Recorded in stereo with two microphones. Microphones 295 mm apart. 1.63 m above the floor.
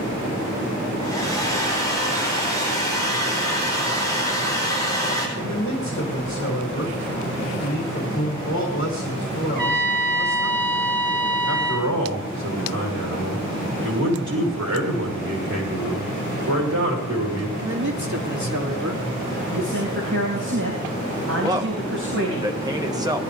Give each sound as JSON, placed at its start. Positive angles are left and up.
{"t": 1.0, "sound": "a hair dryer", "side_deg": 10, "distance_m": 6.0}
{"t": 5.4, "sound": "a man speaking", "side_deg": 50, "distance_m": 3.0}
{"t": 9.5, "sound": "a trumpet", "side_deg": 35, "distance_m": 2.0}
{"t": 11.5, "sound": "a man speaking", "side_deg": -80, "distance_m": 3.5}
{"t": 17.6, "sound": "a man speaking", "side_deg": -70, "distance_m": 2.5}
{"t": 19.5, "sound": "a man speaking", "side_deg": -80, "distance_m": 3.0}
{"t": 21.4, "sound": "a man speaking", "side_deg": -15, "distance_m": 1.5}